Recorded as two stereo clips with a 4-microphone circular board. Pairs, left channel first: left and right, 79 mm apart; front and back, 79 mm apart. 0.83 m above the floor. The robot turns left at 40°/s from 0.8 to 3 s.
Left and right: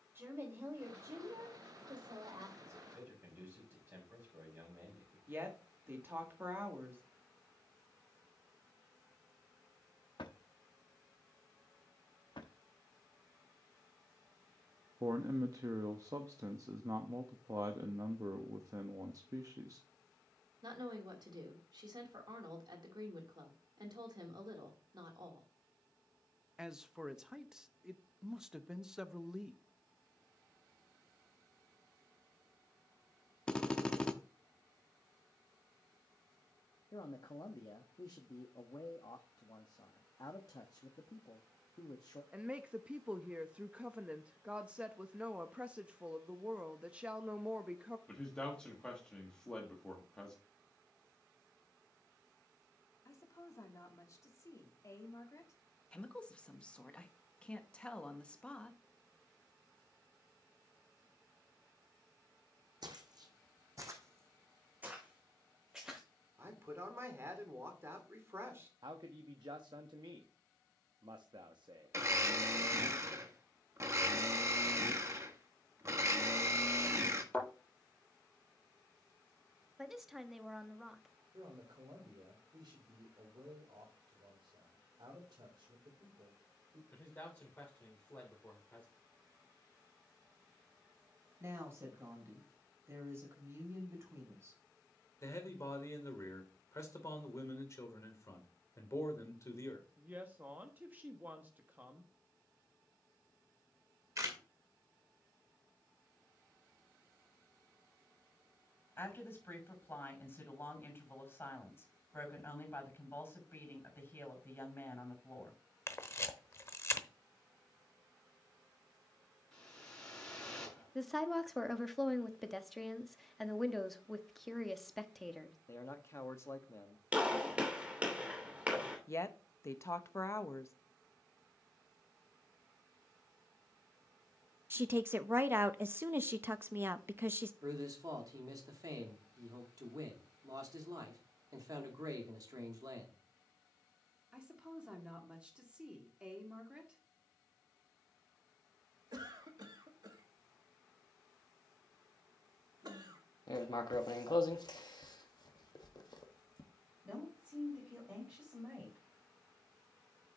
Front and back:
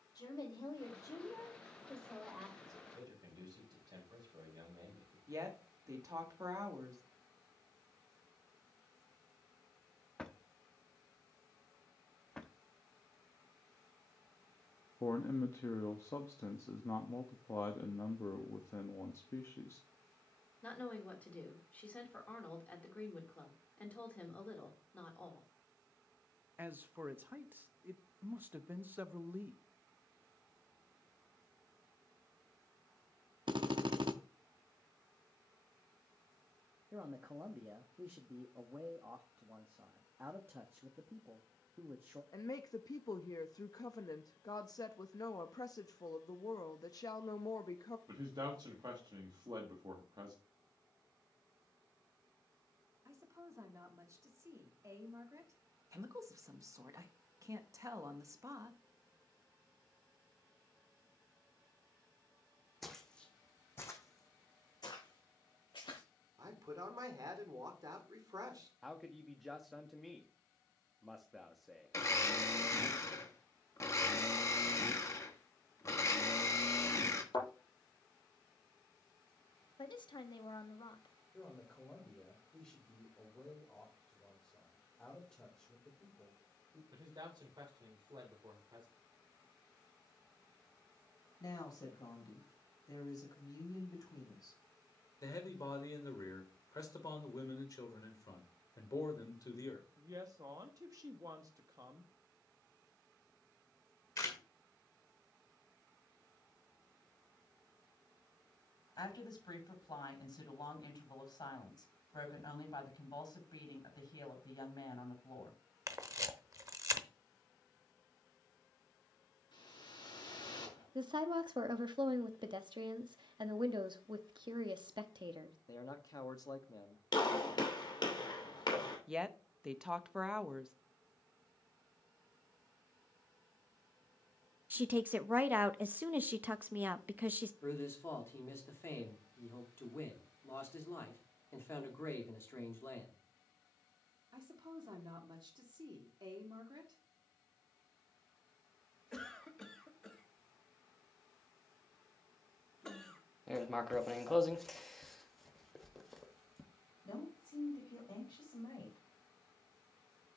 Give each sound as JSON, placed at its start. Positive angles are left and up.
{"t": 0.1, "sound": "a woman speaking", "azimuth_deg": -30, "distance_m": 3.5}
{"t": 2.6, "sound": "a man speaking", "azimuth_deg": -130, "distance_m": 3.5}
{"t": 5.3, "sound": "a woman speaking", "azimuth_deg": -145, "distance_m": 2.0}
{"t": 10.2, "sound": "a drawer", "azimuth_deg": 80, "distance_m": 0.9}
{"t": 15.0, "sound": "a man speaking", "azimuth_deg": -50, "distance_m": 0.8}
{"t": 20.6, "sound": "a woman speaking", "azimuth_deg": -70, "distance_m": 2.5}
{"t": 26.6, "sound": "a man speaking", "azimuth_deg": -165, "distance_m": 0.6}
{"t": 33.5, "sound": "a drill", "azimuth_deg": 165, "distance_m": 0.7}
{"t": 36.9, "sound": "a man speaking", "azimuth_deg": 120, "distance_m": 0.9}
{"t": 42.3, "sound": "a woman speaking", "azimuth_deg": -20, "distance_m": 0.6}
{"t": 48.1, "sound": "a man speaking", "azimuth_deg": 165, "distance_m": 1.7}
{"t": 53.0, "sound": "a woman speaking", "azimuth_deg": 130, "distance_m": 2.0}
{"t": 55.9, "sound": "a woman speaking", "azimuth_deg": 160, "distance_m": 1.2}
{"t": 62.8, "sound": "footsteps", "azimuth_deg": -90, "distance_m": 1.7}
{"t": 66.4, "sound": "a man speaking", "azimuth_deg": -145, "distance_m": 2.0}
{"t": 68.8, "sound": "a man speaking", "azimuth_deg": -90, "distance_m": 0.8}
{"t": 71.9, "sound": "a blender", "azimuth_deg": -45, "distance_m": 1.3}
{"t": 77.3, "sound": "a thud", "azimuth_deg": 15, "distance_m": 4.5}
{"t": 79.8, "sound": "a woman speaking", "azimuth_deg": -5, "distance_m": 1.0}
{"t": 81.3, "sound": "a man speaking", "azimuth_deg": -75, "distance_m": 2.5}
{"t": 86.9, "sound": "a man speaking", "azimuth_deg": 150, "distance_m": 2.5}
{"t": 91.4, "sound": "a woman speaking", "azimuth_deg": -35, "distance_m": 4.5}
{"t": 95.2, "sound": "a man speaking", "azimuth_deg": 40, "distance_m": 2.5}
{"t": 100.0, "sound": "a woman speaking", "azimuth_deg": -150, "distance_m": 1.2}
{"t": 104.2, "sound": "a camera shutter", "azimuth_deg": -45, "distance_m": 2.0}
{"t": 109.0, "sound": "a woman speaking", "azimuth_deg": 25, "distance_m": 5.5}
{"t": 115.9, "sound": "a camera shutter", "azimuth_deg": 140, "distance_m": 0.8}
{"t": 119.5, "sound": "a whoosh", "azimuth_deg": 10, "distance_m": 4.5}
{"t": 121.0, "sound": "a woman speaking", "azimuth_deg": 175, "distance_m": 1.0}
{"t": 125.7, "sound": "a man speaking", "azimuth_deg": 35, "distance_m": 1.1}
{"t": 127.1, "sound": "a gunshot", "azimuth_deg": -20, "distance_m": 2.5}
{"t": 129.1, "sound": "a woman speaking", "azimuth_deg": 105, "distance_m": 0.7}
{"t": 134.7, "sound": "a woman speaking", "azimuth_deg": -130, "distance_m": 0.6}
{"t": 137.6, "sound": "a man speaking", "azimuth_deg": -55, "distance_m": 2.0}
{"t": 144.3, "sound": "a woman speaking", "azimuth_deg": -165, "distance_m": 1.7}
{"t": 149.1, "sound": "a cough", "azimuth_deg": -85, "distance_m": 1.7}
{"t": 153.5, "sound": "writing", "azimuth_deg": 85, "distance_m": 1.0}
{"t": 157.0, "sound": "a woman speaking", "azimuth_deg": -20, "distance_m": 4.0}